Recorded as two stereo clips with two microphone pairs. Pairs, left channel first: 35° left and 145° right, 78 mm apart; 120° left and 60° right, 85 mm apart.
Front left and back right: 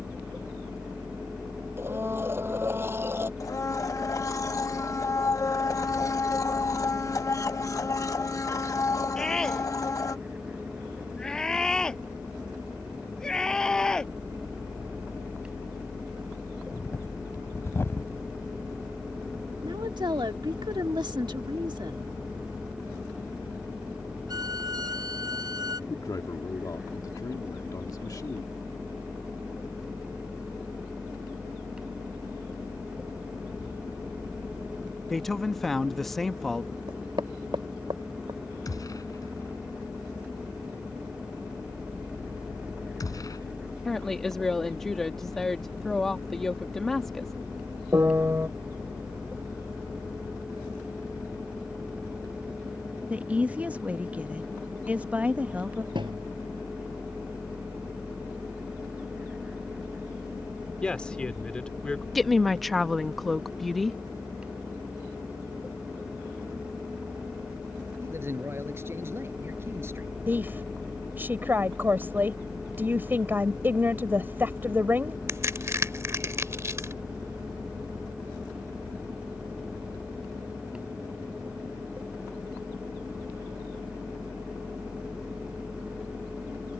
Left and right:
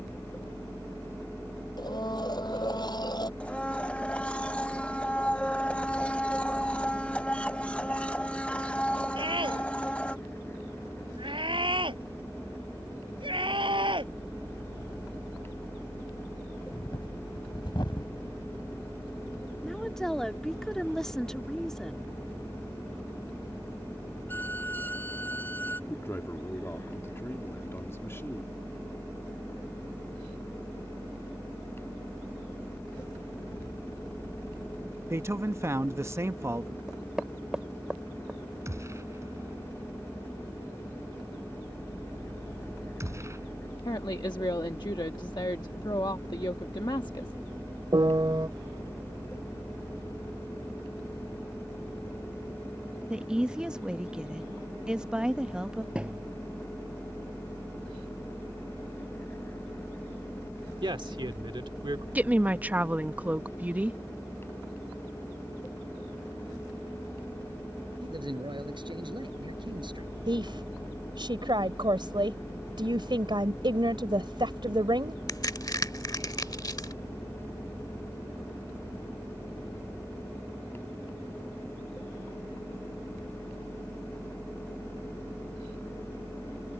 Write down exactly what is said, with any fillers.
Now, Adela, be good and listen to reason. The driver rode off into dreamland on his machine. Beethoven found the same fault Apparently Israel and Judah desired to throw off the yoke of Damascus. The easiest way to get it is by the help of... Yes, he admitted. We're... Get me my traveling cloak, Beauty. Lives in Royal Exchange Lane near King Street. Thief, she cried coarsely. Do you think I'm ignorant of the theft of the ring?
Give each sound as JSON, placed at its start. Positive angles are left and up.
{"t": 1.8, "sound": "a blender", "azimuth_deg": 155}
{"t": 3.4, "sound": "a blender", "azimuth_deg": 45}
{"t": 9.2, "sound": "a scream", "azimuth_deg": -45}
{"t": 16.7, "sound": "breathing", "azimuth_deg": 95}
{"t": 19.6, "sound": "a woman speaking", "azimuth_deg": -155}
{"t": 24.3, "sound": "a violin", "azimuth_deg": -175}
{"t": 25.9, "sound": "a man speaking", "azimuth_deg": 65}
{"t": 35.1, "sound": "a man speaking", "azimuth_deg": -50}
{"t": 36.9, "sound": "knocking", "azimuth_deg": -140}
{"t": 38.6, "sound": "a gunshot", "azimuth_deg": -5}
{"t": 43.9, "sound": "a woman speaking", "azimuth_deg": 120}
{"t": 47.9, "sound": "a piano", "azimuth_deg": -90}
{"t": 53.1, "sound": "a woman speaking", "azimuth_deg": -110}
{"t": 56.0, "sound": "a thud", "azimuth_deg": -140}
{"t": 60.8, "sound": "a man speaking", "azimuth_deg": -40}
{"t": 62.1, "sound": "a woman speaking", "azimuth_deg": -50}
{"t": 68.0, "sound": "a man speaking", "azimuth_deg": -85}
{"t": 70.3, "sound": "a woman speaking", "azimuth_deg": -80}
{"t": 75.3, "sound": "a crack", "azimuth_deg": 165}